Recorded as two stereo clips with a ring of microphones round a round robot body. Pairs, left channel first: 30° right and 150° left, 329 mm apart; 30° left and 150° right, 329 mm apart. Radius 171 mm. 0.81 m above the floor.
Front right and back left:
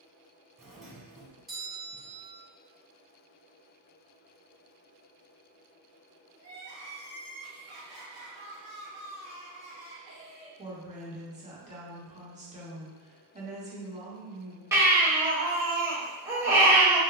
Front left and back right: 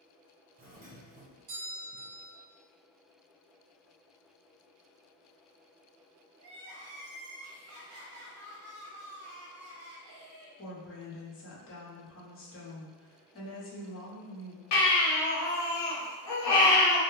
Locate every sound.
0.6 s a doorbell: 120° right, 1.1 m
6.4 s crying: straight behind, 1.1 m
10.6 s a woman speaking: 80° left, 1.1 m
14.7 s a baby crying: 70° left, 1.1 m